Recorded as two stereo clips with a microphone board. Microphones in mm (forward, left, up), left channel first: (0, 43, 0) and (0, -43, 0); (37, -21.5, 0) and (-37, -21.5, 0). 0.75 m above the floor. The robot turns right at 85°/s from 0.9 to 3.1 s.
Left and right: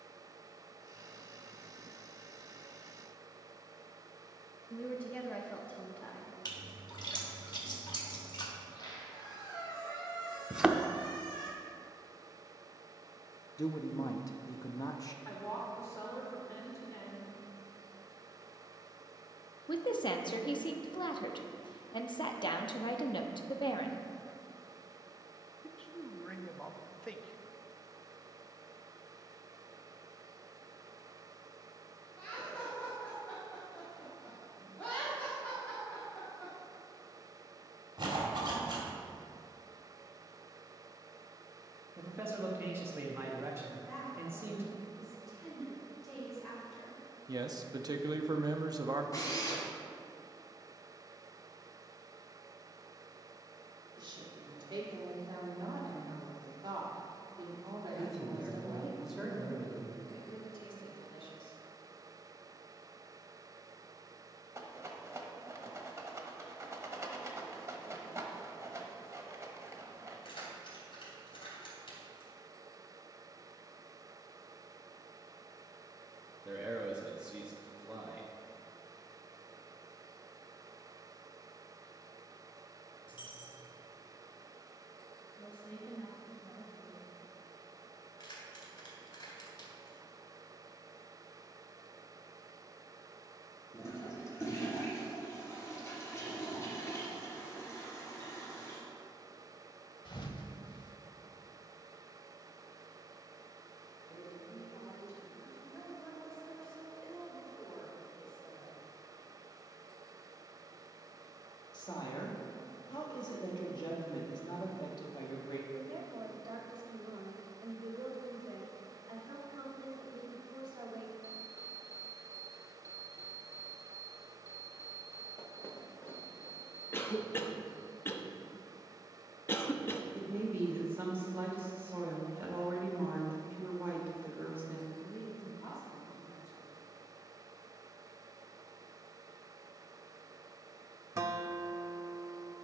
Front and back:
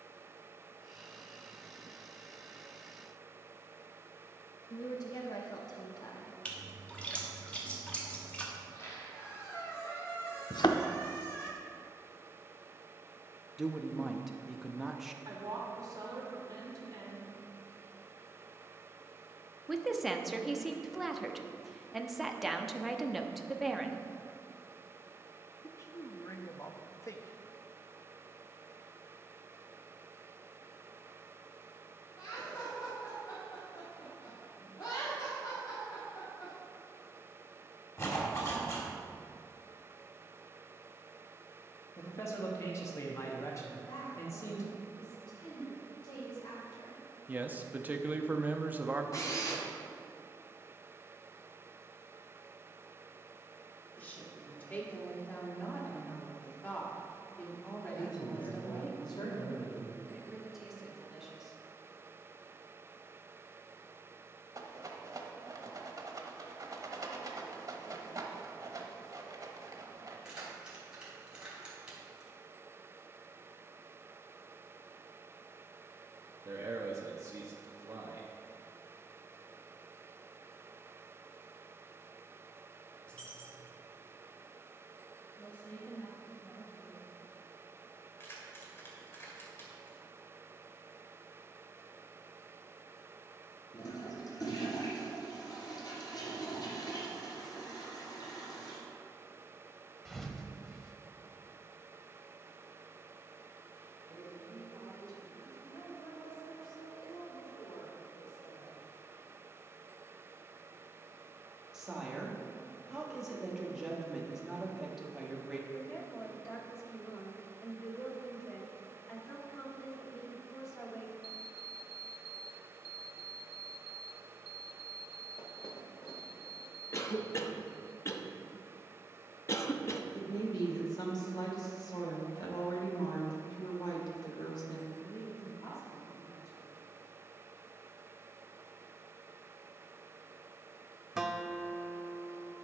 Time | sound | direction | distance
4.7 | a woman speaking | 20° left | 0.8 m
6.5 | a splash | 70° left | 1.3 m
8.6 | a squeak | 50° left | 2.5 m
10.5 | a thud | 10° right | 0.5 m
13.6 | a man speaking | 95° left | 0.5 m
15.2 | a woman speaking | 145° left | 2.5 m
19.7 | a woman speaking | 90° left | 0.7 m
25.6 | a man speaking | 15° left | 0.6 m
32.2 | laughter | 20° left | 1.9 m
38.0 | a zipper | 55° right | 2 m
42.0 | a man speaking | 35° right | 1.1 m
43.7 | a woman speaking | straight ahead | 3 m
47.3 | a man speaking | 120° right | 0.7 m
49.1 | a drill | 40° left | 2.5 m
54.0 | a woman speaking | 70° right | 1.8 m
57.9 | a man speaking | 5° right | 2.5 m
60.1 | a woman speaking | 95° left | 1.9 m
64.5 | a rattle | 145° right | 1.1 m
70.2 | keys jangling | 100° left | 3 m
76.5 | a man speaking | 165° right | 0.8 m
83.1 | a dropped coin | 75° left | 2.5 m
85.4 | a woman speaking | 40° left | 1.0 m
88.2 | keys jangling | 55° left | 1.9 m
93.7 | a toilet flushing | 30° left | 3 m
100.0 | a thud | 85° left | 0.8 m
104.1 | a woman speaking | 145° left | 3 m
105.7 | a woman speaking | 10° left | 2.5 m
111.7 | a woman speaking | 95° left | 1.5 m
115.7 | a woman speaking | 55° right | 1.5 m
121.2 | an alarm clock | 25° left | 0.9 m
126.9 | a cough | 35° left | 0.8 m
130.1 | a woman speaking | 25° right | 2 m
134.9 | a woman speaking | 35° left | 2.5 m
141.2 | a guitar | 105° right | 0.5 m